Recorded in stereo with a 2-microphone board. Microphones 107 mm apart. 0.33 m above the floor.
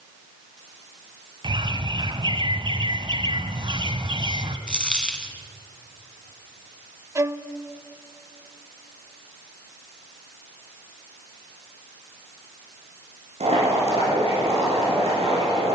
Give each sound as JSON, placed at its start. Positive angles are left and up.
{"t": 1.4, "sound": "a bird", "side_deg": -50, "distance_m": 1.0}
{"t": 4.7, "sound": "a dropped coin", "side_deg": 10, "distance_m": 1.3}
{"t": 7.2, "sound": "a violin", "side_deg": -30, "distance_m": 0.6}
{"t": 13.4, "sound": "boiling", "side_deg": -85, "distance_m": 9.0}